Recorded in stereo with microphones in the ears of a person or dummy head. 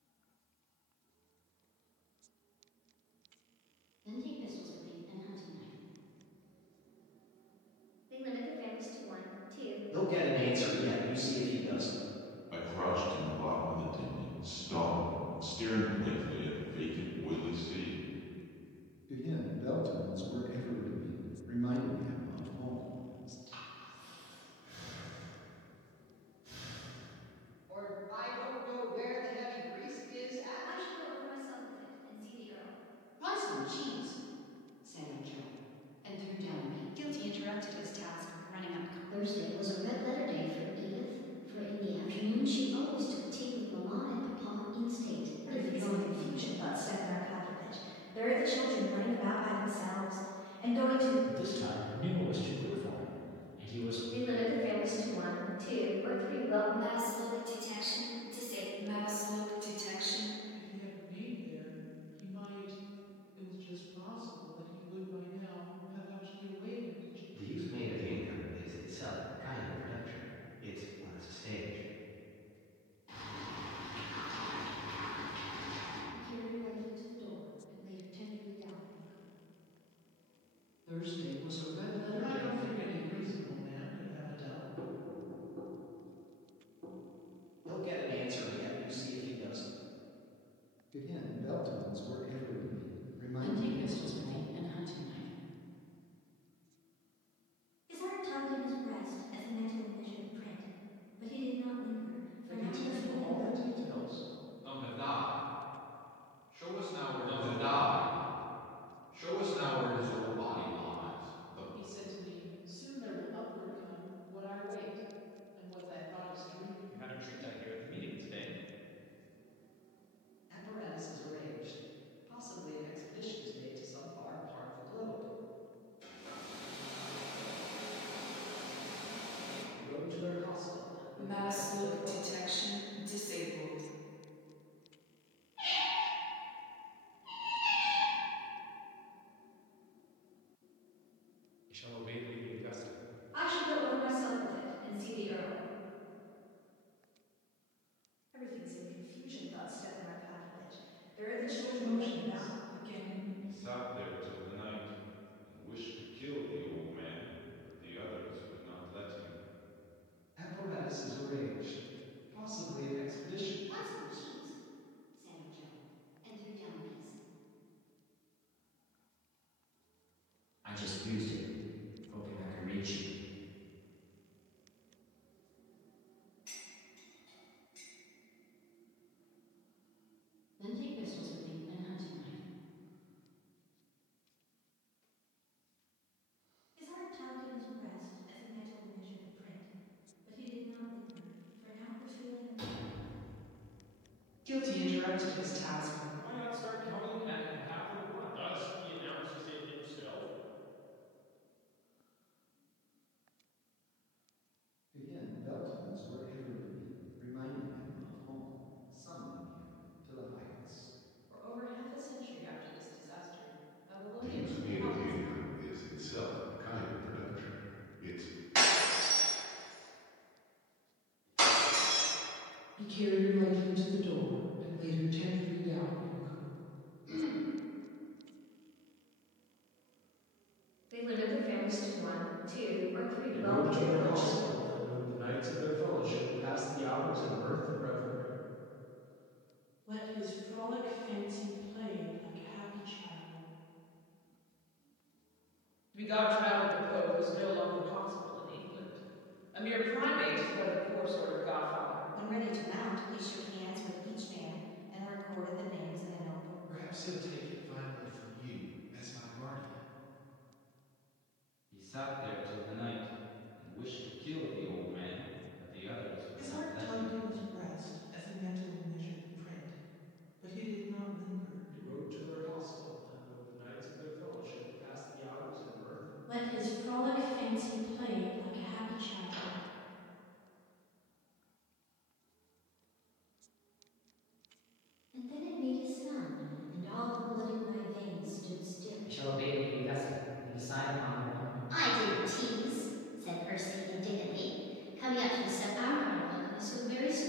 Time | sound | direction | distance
4.0 | a woman speaking | 40° right (ahead or behind) | 1.4 m
8.1 | a woman speaking | 50° right (ahead or behind) | 0.6 m
9.9 | a man speaking | 75° left (ahead or behind) | 0.9 m
12.5 | a man speaking | 20° left (ahead or behind) | 0.9 m
19.1 | a man speaking | 40° left (ahead or behind) | 0.5 m
23.5 | breathing | 40° right (ahead or behind) | 1.1 m
27.7 | a woman speaking | 35° right (ahead or behind) | 0.6 m
30.6 | a woman speaking | 70° left (ahead or behind) | 1.8 m
33.2 | a woman speaking | 80° left | 0.9 m
37.0 | a woman speaking | 55° left (ahead or behind) | 0.7 m
39.1 | a woman speaking | 50° right (ahead or behind) | 0.7 m
45.5 | a woman speaking | 20° left (ahead or behind) | 0.6 m
51.2 | a man speaking | 40° left (ahead or behind) | 1.5 m
54.1 | a woman speaking | 90° left | 1.6 m
56.7 | a woman speaking | 30° left (ahead or behind) | 1.1 m
58.8 | a woman speaking | centre (ahead or behind) | 0.7 m
60.5 | a woman speaking | 25° left (ahead or behind) | 1.1 m
67.3 | a man speaking | 20° right (ahead or behind) | 1.3 m
73.1 | boiling | 40° left (ahead or behind) | 1.7 m
76.1 | a woman speaking | 70° left (ahead or behind) | 1.1 m
80.9 | a woman speaking | 75° left (ahead or behind) | 1.3 m
82.2 | a woman speaking | 60° left (ahead or behind) | 1.2 m
84.8 | knocking | 55° right (ahead or behind) | 0.7 m
87.7 | a man speaking | 20° right (ahead or behind) | 0.5 m
90.9 | a man speaking | 30° left (ahead or behind) | 0.6 m
93.4 | a woman speaking | 55° left (ahead or behind) | 0.5 m
97.9 | a woman speaking | 75° left (ahead or behind) | 0.8 m
102.5 | a woman speaking | 55° right (ahead or behind) | 1.3 m
104.6 | a man speaking | 10° left (ahead or behind) | 0.9 m
107.2 | a man speaking | 20° right (ahead or behind) | 0.9 m
111.7 | a woman speaking | centre (ahead or behind) | 1.2 m
116.9 | a man speaking | 10° left (ahead or behind) | 0.6 m
120.5 | a man speaking | 90° left | 0.8 m
126.0 | a hair dryer | 30° left (ahead or behind) | 0.9 m
129.7 | a man speaking | 45° left (ahead or behind) | 1.1 m
131.2 | a woman speaking | 15° left (ahead or behind) | 0.6 m
135.6 | a squeak | 55° left (ahead or behind) | 1.8 m
141.7 | a man speaking | 45° right (ahead or behind) | 0.5 m
143.3 | a woman speaking | 30° right (ahead or behind) | 1.7 m
148.3 | a woman speaking | 70° left (ahead or behind) | 1.5 m
151.4 | a woman speaking | 25° right (ahead or behind) | 0.7 m
153.4 | a man speaking | 35° right (ahead or behind) | 1.5 m
160.4 | a man speaking | 25° right (ahead or behind) | 1.8 m
163.7 | a woman speaking | 60° right (ahead or behind) | 0.9 m
170.6 | a man speaking | 10° right (ahead or behind) | 1.4 m
176.5 | cutlery clinking | 75° left (ahead or behind) | 1.5 m
180.6 | a woman speaking | 10° right (ahead or behind) | 0.6 m
186.8 | a woman speaking | 30° right (ahead or behind) | 1.6 m
192.6 | a cupboard door | 55° right (ahead or behind) | 1.0 m
194.5 | a woman speaking | 55° right (ahead or behind) | 0.9 m
196.2 | a man speaking | 50° left (ahead or behind) | 0.8 m
198.3 | a man speaking | 5° left (ahead or behind) | 0.8 m
204.9 | a man speaking | 65° left (ahead or behind) | 1.5 m
211.3 | a woman speaking | 80° right | 0.8 m
214.2 | a man speaking | 30° left (ahead or behind) | 0.6 m
218.6 | breaking glass | 75° right (ahead or behind) | 1.2 m
222.8 | a woman speaking | 75° left (ahead or behind) | 1.6 m
227.1 | throat clearing | 40° left (ahead or behind) | 1.0 m
230.9 | a woman speaking | 80° right | 1.0 m
233.3 | a man speaking | 5° right (ahead or behind) | 0.7 m
239.9 | a woman speaking | 5° right (ahead or behind) | 1.2 m
245.9 | a woman speaking | 40° left (ahead or behind) | 1.2 m
252.1 | a woman speaking | 35° left (ahead or behind) | 1.0 m
256.7 | a man speaking | 70° left (ahead or behind) | 1.6 m
261.7 | a man speaking | 80° left | 1.9 m
266.4 | a woman speaking | 40° left (ahead or behind) | 1.4 m
271.7 | a man speaking | 30° right (ahead or behind) | 0.8 m
276.3 | a woman speaking | 65° left (ahead or behind) | 1.2 m
279.3 | a microwave | 50° right (ahead or behind) | 0.6 m
285.1 | a woman speaking | 40° left (ahead or behind) | 0.9 m
289.1 | a man speaking | 60° left (ahead or behind) | 0.6 m
291.7 | a woman speaking | 40° left (ahead or behind) | 1.5 m
295.8 | a woman speaking | 85° left | 1.4 m